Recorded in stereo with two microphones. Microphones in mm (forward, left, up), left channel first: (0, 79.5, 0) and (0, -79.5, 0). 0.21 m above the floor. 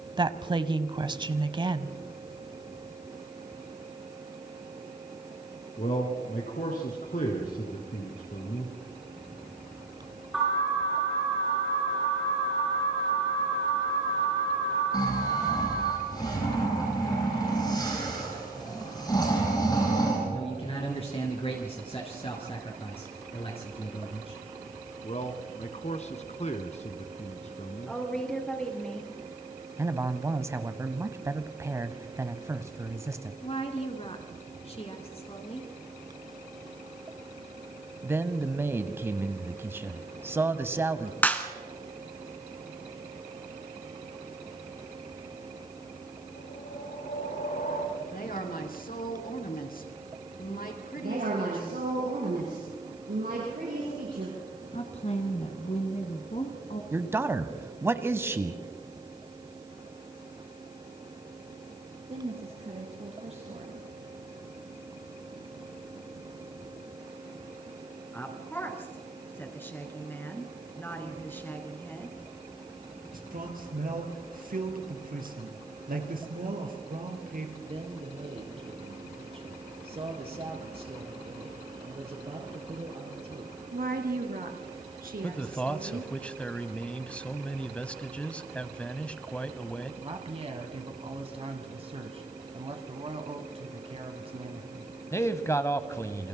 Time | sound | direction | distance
0.2 | a woman speaking | 30° right (ahead or behind) | 1.1 m
5.8 | a man speaking | 60° left (ahead or behind) | 3 m
10.3 | an alarm | 5° right (ahead or behind) | 9 m
14.9 | snoring | 25° left (ahead or behind) | 9 m
20.3 | a man speaking | 35° left (ahead or behind) | 2.5 m
25.0 | a man speaking | 45° left (ahead or behind) | 1.8 m
27.9 | a woman speaking | 5° left (ahead or behind) | 4.5 m
29.8 | a man speaking | 20° right (ahead or behind) | 1.1 m
33.4 | a woman speaking | 40° left (ahead or behind) | 3 m
38.0 | a man speaking | 15° right (ahead or behind) | 1.0 m
41.2 | a clap | 10° left (ahead or behind) | 1.7 m
46.4 | a whoosh | 80° left | 9 m
48.0 | a woman speaking | 65° left (ahead or behind) | 3.5 m
51.0 | a woman speaking | 80° right | 7.5 m
54.7 | a woman speaking | 45° left (ahead or behind) | 1.8 m
56.9 | a man speaking | 15° right (ahead or behind) | 1.1 m
62.1 | a woman speaking | 40° right (ahead or behind) | 3 m
68.1 | a woman speaking | 15° left (ahead or behind) | 3.5 m
73.1 | a man speaking | 65° right (ahead or behind) | 4 m
77.6 | a man speaking | 35° right (ahead or behind) | 5 m
83.7 | a woman speaking | 65° right (ahead or behind) | 3.5 m
85.2 | a man speaking | 5° left (ahead or behind) | 1.0 m
90.0 | a man speaking | 40° right (ahead or behind) | 1.8 m
95.1 | a man speaking | 15° left (ahead or behind) | 1.1 m